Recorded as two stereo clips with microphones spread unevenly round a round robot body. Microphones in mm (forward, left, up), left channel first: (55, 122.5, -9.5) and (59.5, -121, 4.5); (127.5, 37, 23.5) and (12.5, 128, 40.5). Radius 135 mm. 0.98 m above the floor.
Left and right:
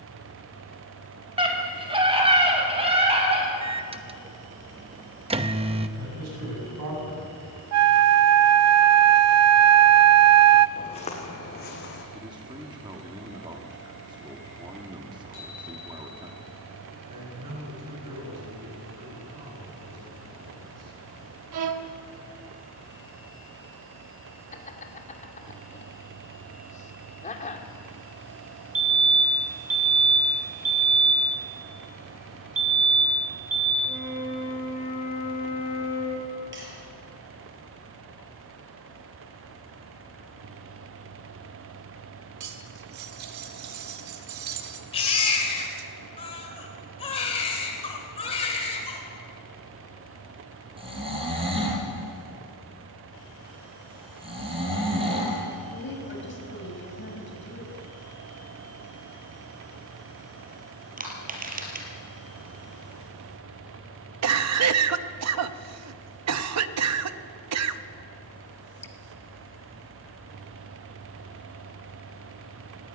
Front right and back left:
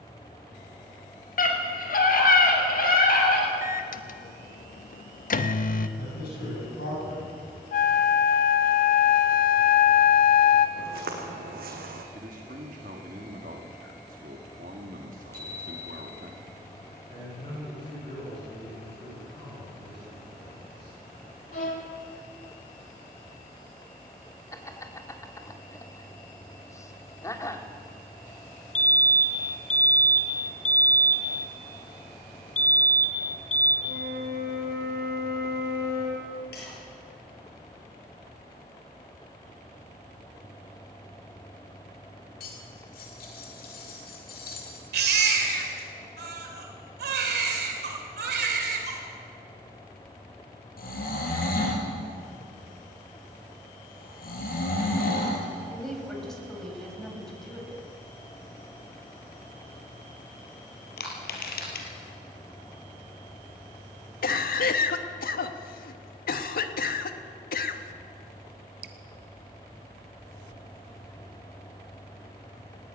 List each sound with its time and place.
1.4 s a scream: 20° right, 5 m; by 3.5 s 25° right, 7.5 m
3.6 s a microwave: 20° right, 1.0 m
6.0 s a man speaking: 75° right, 8 m
7.7 s a flute: 70° right, 0.6 m
10.8 s footsteps: 165° left, 3 m; by 12.1 s 140° left, 3 m
12.2 s a man speaking: 165° right, 1.6 m
15.3 s a bicycle bell: 35° left, 9.5 m
17.1 s a man speaking: 110° right, 9 m
21.5 s a violin: 95° right, 1.5 m
24.5 s laughter: 30° left, 2.5 m
28.8 s a fire alarm: 30° right, 2 m
33.9 s a flute: 170° right, 4 m
36.5 s tapping: 45° right, 8 m
42.4 s cutlery clinking: 90° right, 1.6 m
44.9 s a baby crying: 160° left, 2.5 m
50.8 s snoring: 20° right, 6 m
55.6 s a woman speaking: 50° left, 6.5 m
61.0 s crushing: 35° right, 3.5 m
64.2 s a cough: 70° right, 1.0 m
68.8 s dripping: 170° left, 0.6 m